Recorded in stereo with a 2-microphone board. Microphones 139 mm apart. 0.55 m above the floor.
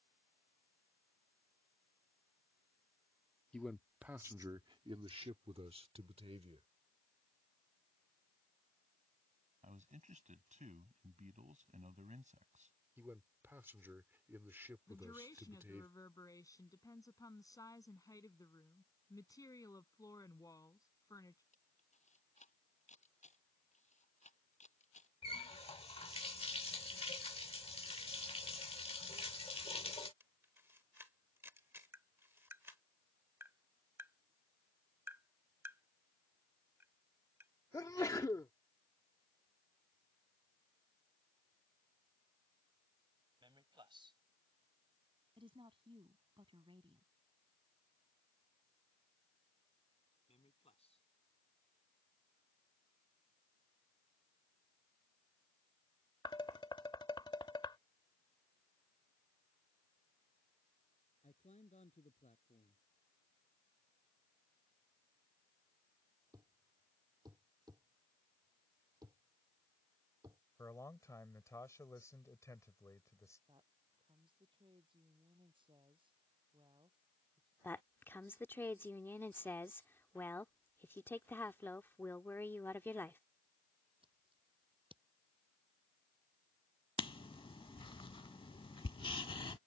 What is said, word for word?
He went passenger in the ship with us to Batavia. I was interested, too, in beetles and other insects. He went passenger in the ship with us to Batavia. The duration of the reverberation depends upon the size and height of the room, material of floor and walls, furniture. Memory Plus. It is not you, but your radiance. Memory Plus. I climbed onto the platform. For a long time, Natasha listened attentively to the... That comes the trades union and says, well... That comes the trades union and says, well, if you take the half-loaf, we'll worry you out of your life.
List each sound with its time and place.
3.5 s a man speaking: 10° left (ahead or behind); by 6.7 s 45° right (ahead or behind)
9.6 s a man speaking: 65° right (ahead or behind)
13.0 s a man speaking: 15° right (ahead or behind)
14.9 s a woman speaking: 25° left (ahead or behind)
21.5 s a camera shutter: 55° left (ahead or behind)
25.2 s a running tap: 45° left (ahead or behind)
30.2 s a camera shutter: 15° right (ahead or behind)
31.9 s tapping: 15° right (ahead or behind)
37.7 s a sneeze: 25° left (ahead or behind)
43.4 s a man speaking: 35° right (ahead or behind)
45.4 s a woman speaking: 40° right (ahead or behind)
50.3 s a man speaking: 45° left (ahead or behind)
56.2 s dishes clattering: 35° left (ahead or behind)
61.2 s a man speaking: 55° left (ahead or behind)
66.3 s a thud: 30° right (ahead or behind)
70.6 s a man speaking: 20° left (ahead or behind)
73.5 s a woman speaking: 35° right (ahead or behind)
77.6 s a woman speaking: 15° left (ahead or behind)
84.0 s scissors: 40° right (ahead or behind)
87.0 s writing: 35° left (ahead or behind)